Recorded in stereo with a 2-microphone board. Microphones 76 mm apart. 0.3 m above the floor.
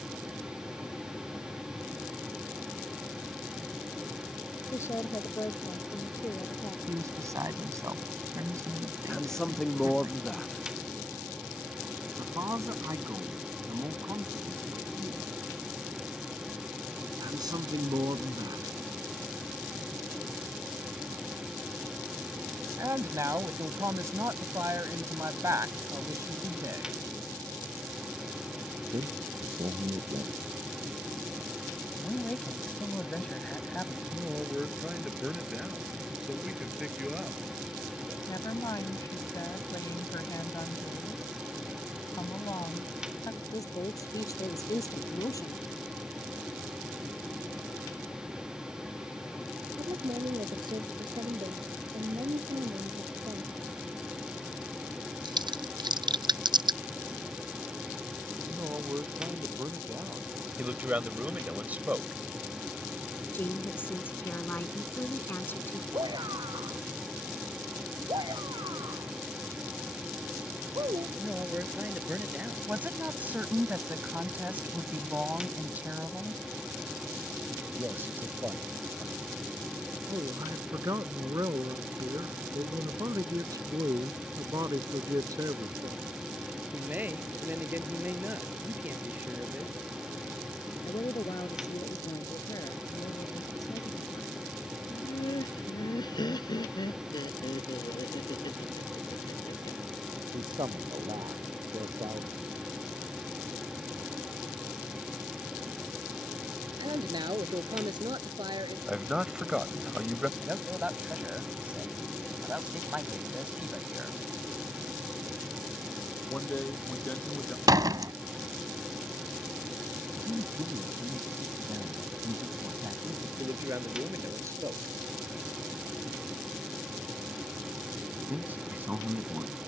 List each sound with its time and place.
4.7 s a woman speaking: 35° left (ahead or behind)
6.9 s a woman speaking: 45° right (ahead or behind)
9.1 s a man speaking: 5° left (ahead or behind)
12.1 s a man speaking: 45° right (ahead or behind)
17.2 s a man speaking: 65° right (ahead or behind)
22.8 s a man speaking: 40° right (ahead or behind)
28.9 s a man speaking: 75° right (ahead or behind)
32.0 s a man speaking: 15° left (ahead or behind)
34.1 s a man speaking: 5° right (ahead or behind)
38.3 s a woman speaking: 50° left (ahead or behind)
43.4 s a woman speaking: 50° left (ahead or behind)
49.8 s a woman speaking: 75° right (ahead or behind)
55.2 s a crack: 85° right
58.5 s a man speaking: 30° right (ahead or behind)
60.6 s a man speaking: 20° right (ahead or behind)
63.3 s a woman speaking: 30° left (ahead or behind)
65.9 s a shout: 70° right (ahead or behind)
71.2 s a man speaking: 15° right (ahead or behind)
72.7 s a woman speaking: 25° right (ahead or behind)
77.8 s a man speaking: 30° right (ahead or behind)
80.1 s a man speaking: 55° right (ahead or behind)
86.7 s a man speaking: 25° right (ahead or behind)
90.8 s a woman speaking: 55° left (ahead or behind)
94.9 s laughter: 70° left (ahead or behind)
100.3 s a man speaking: 80° right
106.8 s a man speaking: 75° right (ahead or behind)
108.9 s a man speaking: 10° right (ahead or behind)
110.4 s a man speaking: 20° right (ahead or behind)
116.3 s a man speaking: 20° left (ahead or behind)
117.7 s a door slam: 55° right (ahead or behind)
120.1 s a man speaking: 35° right (ahead or behind)
123.4 s a man speaking: 40° right (ahead or behind)
128.3 s a man speaking: 25° right (ahead or behind)